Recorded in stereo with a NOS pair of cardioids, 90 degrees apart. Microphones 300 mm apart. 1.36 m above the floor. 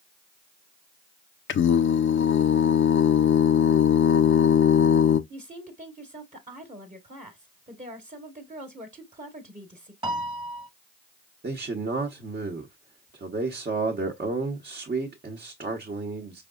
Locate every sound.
1.5 s singing: 40° left, 0.5 m
5.3 s a woman speaking: 25° right, 1.3 m
10.0 s a piano: 15° right, 1.4 m
11.4 s a man speaking: 30° right, 1.0 m